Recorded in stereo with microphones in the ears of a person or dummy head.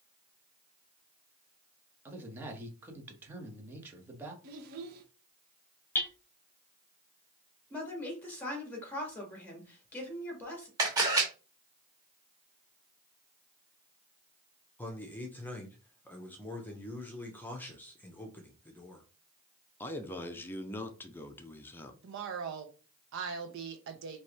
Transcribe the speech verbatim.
Other than that, he couldn't determine the nature of the baptism. Mother, make the sign of the cross over him. Give him your blessing. On the eighth night, I was more than usually cautious in opening the door. I advise you not to go to his house. Tomorrow, I'll be a day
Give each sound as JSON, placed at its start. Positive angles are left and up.
{"t": 2.0, "sound": "a man speaking", "side_deg": -15, "distance_m": 1.2}
{"t": 4.4, "sound": "a child speaking", "side_deg": -55, "distance_m": 1.0}
{"t": 6.0, "sound": "hammering", "side_deg": 15, "distance_m": 0.7}
{"t": 7.7, "sound": "a woman speaking", "side_deg": 10, "distance_m": 1.6}
{"t": 10.8, "sound": "a camera shutter", "side_deg": -20, "distance_m": 1.1}
{"t": 14.8, "sound": "a man speaking", "side_deg": 10, "distance_m": 0.8}
{"t": 19.8, "sound": "a man speaking", "side_deg": 15, "distance_m": 0.6}
{"t": 22.0, "sound": "a woman speaking", "side_deg": -65, "distance_m": 0.8}